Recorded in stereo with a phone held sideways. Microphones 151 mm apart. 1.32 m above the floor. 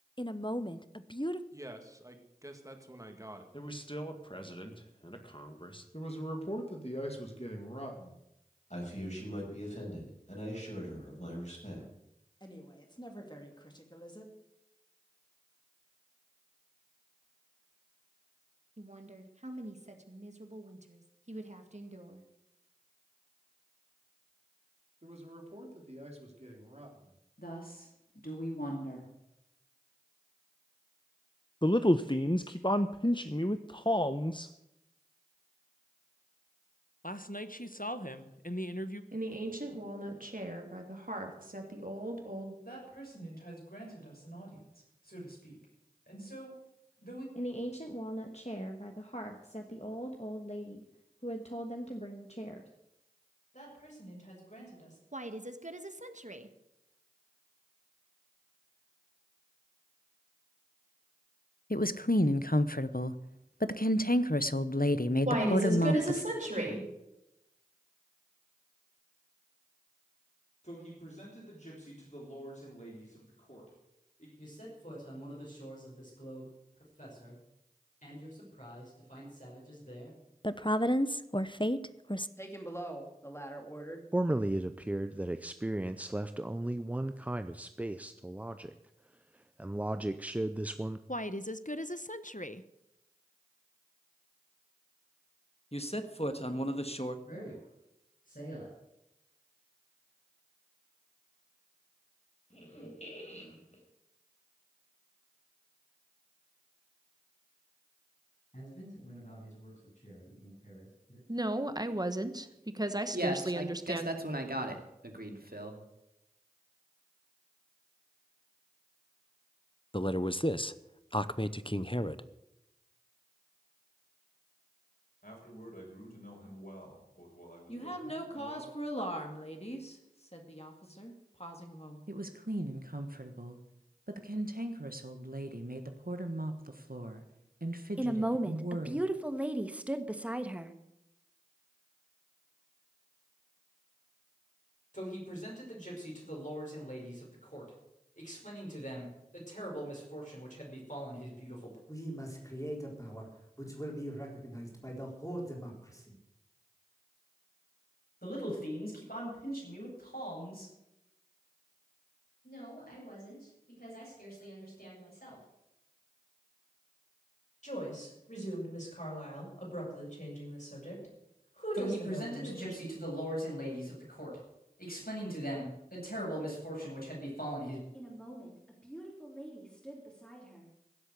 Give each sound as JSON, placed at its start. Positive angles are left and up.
{"t": 0.2, "sound": "a woman speaking", "side_deg": 30, "distance_m": 0.8}
{"t": 1.5, "sound": "a man speaking", "side_deg": -20, "distance_m": 2.0}
{"t": 3.5, "sound": "a man speaking", "side_deg": 35, "distance_m": 1.9}
{"t": 5.9, "sound": "a man speaking", "side_deg": 45, "distance_m": 2.0}
{"t": 8.7, "sound": "a man speaking", "side_deg": 50, "distance_m": 6.0}
{"t": 12.4, "sound": "a woman speaking", "side_deg": 30, "distance_m": 2.5}
{"t": 18.8, "sound": "a woman speaking", "side_deg": -50, "distance_m": 2.0}
{"t": 25.0, "sound": "a man speaking", "side_deg": -45, "distance_m": 3.5}
{"t": 27.4, "sound": "a woman speaking", "side_deg": 75, "distance_m": 2.5}
{"t": 31.6, "sound": "a man speaking", "side_deg": 30, "distance_m": 0.5}
{"t": 37.0, "sound": "a woman speaking", "side_deg": 65, "distance_m": 1.1}
{"t": 39.1, "sound": "a woman speaking", "side_deg": -65, "distance_m": 3.0}
{"t": 42.6, "sound": "a woman speaking", "side_deg": 85, "distance_m": 7.0}
{"t": 47.4, "sound": "a woman speaking", "side_deg": 45, "distance_m": 1.3}
{"t": 53.5, "sound": "a woman speaking", "side_deg": 55, "distance_m": 6.5}
{"t": 55.1, "sound": "a woman speaking", "side_deg": -55, "distance_m": 1.3}
{"t": 61.7, "sound": "a woman speaking", "side_deg": 75, "distance_m": 0.7}
{"t": 65.2, "sound": "a woman speaking", "side_deg": -55, "distance_m": 6.0}
{"t": 70.6, "sound": "a man speaking", "side_deg": 50, "distance_m": 3.5}
{"t": 74.4, "sound": "a man speaking", "side_deg": 60, "distance_m": 5.5}
{"t": 80.4, "sound": "a woman speaking", "side_deg": 35, "distance_m": 0.7}
{"t": 82.4, "sound": "a woman speaking", "side_deg": 20, "distance_m": 2.5}
{"t": 84.1, "sound": "a man speaking", "side_deg": -10, "distance_m": 0.5}
{"t": 91.1, "sound": "a woman speaking", "side_deg": 60, "distance_m": 0.7}
{"t": 95.7, "sound": "a man speaking", "side_deg": 40, "distance_m": 1.4}
{"t": 97.2, "sound": "a man speaking", "side_deg": 65, "distance_m": 7.0}
{"t": 102.5, "sound": "a squeak", "side_deg": 45, "distance_m": 3.5}
{"t": 108.5, "sound": "a man speaking", "side_deg": 55, "distance_m": 8.5}
{"t": 111.3, "sound": "a woman speaking", "side_deg": -25, "distance_m": 1.2}
{"t": 113.1, "sound": "a man speaking", "side_deg": -85, "distance_m": 2.5}
{"t": 119.9, "sound": "a man speaking", "side_deg": 35, "distance_m": 0.7}
{"t": 125.2, "sound": "a man speaking", "side_deg": 75, "distance_m": 6.0}
{"t": 127.7, "sound": "a woman speaking", "side_deg": 45, "distance_m": 1.9}
{"t": 132.1, "sound": "a woman speaking", "side_deg": -75, "distance_m": 1.4}
{"t": 138.0, "sound": "a woman speaking", "side_deg": -10, "distance_m": 1.2}
{"t": 144.9, "sound": "a man speaking", "side_deg": 55, "distance_m": 5.5}
{"t": 151.9, "sound": "a man speaking", "side_deg": 20, "distance_m": 4.0}
{"t": 158.2, "sound": "a man speaking", "side_deg": 90, "distance_m": 8.0}
{"t": 162.4, "sound": "a woman speaking", "side_deg": 85, "distance_m": 8.0}
{"t": 167.6, "sound": "a woman speaking", "side_deg": 55, "distance_m": 7.0}
{"t": 171.7, "sound": "a man speaking", "side_deg": 85, "distance_m": 9.0}
{"t": 177.9, "sound": "a woman speaking", "side_deg": 10, "distance_m": 3.5}